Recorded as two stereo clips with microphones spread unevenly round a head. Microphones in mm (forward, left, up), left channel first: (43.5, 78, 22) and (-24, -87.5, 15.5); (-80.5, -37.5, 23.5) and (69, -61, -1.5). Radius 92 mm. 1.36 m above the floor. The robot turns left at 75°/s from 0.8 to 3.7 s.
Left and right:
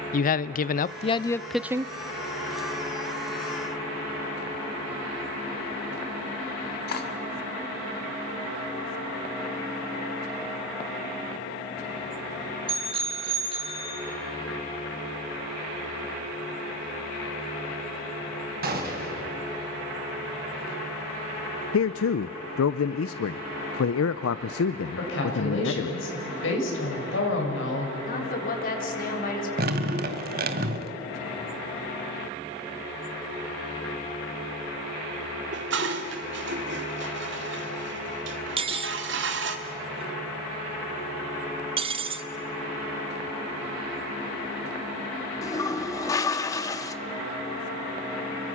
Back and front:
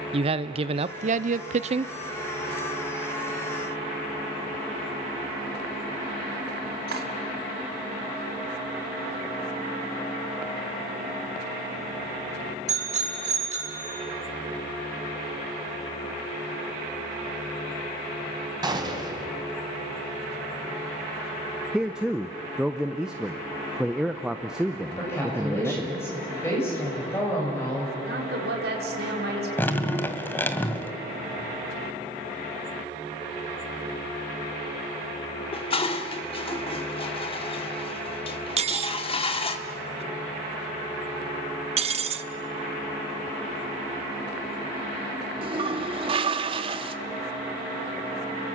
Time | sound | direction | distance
0.1 | a man speaking | 30° left | 0.6 m
6.9 | cutlery clinking | 35° left | 1.7 m
12.7 | a bicycle bell | 50° right | 5.5 m
18.6 | a gunshot | 75° right | 4.5 m
21.7 | a man speaking | 80° left | 0.5 m
25.0 | a woman speaking | 95° left | 7 m
28.0 | a woman speaking | 25° left | 4.5 m
29.6 | dripping | 125° right | 1.6 m
35.5 | dishes clattering | 140° right | 1.9 m
38.6 | cutlery clinking | 55° right | 0.9 m
45.4 | a toilet flushing | 25° left | 0.9 m